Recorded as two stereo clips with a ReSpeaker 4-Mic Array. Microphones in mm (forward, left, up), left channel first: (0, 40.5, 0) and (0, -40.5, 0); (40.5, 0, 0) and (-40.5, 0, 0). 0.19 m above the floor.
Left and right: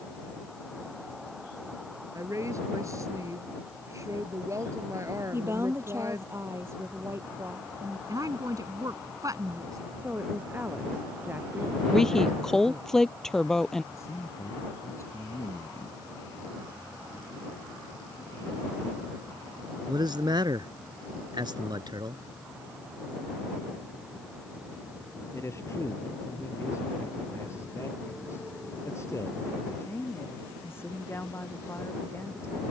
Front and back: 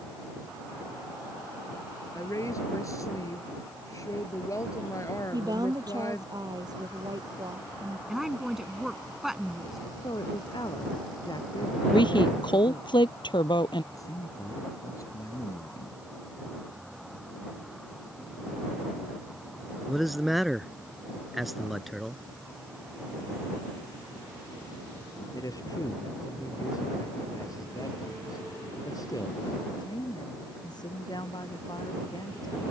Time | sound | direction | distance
2.1 | a woman speaking | 45° right | ?
5.3 | a woman speaking | 145° right | ?
8.1 | a woman speaking | 95° right | ?
10.0 | a woman speaking | 25° right | ?
11.9 | a woman speaking | 5° left | ?
13.9 | a man speaking | 40° left | ?
19.9 | a man speaking | 90° right | ?
25.3 | a man speaking | 40° left | ?
29.7 | a woman speaking | 30° left | ?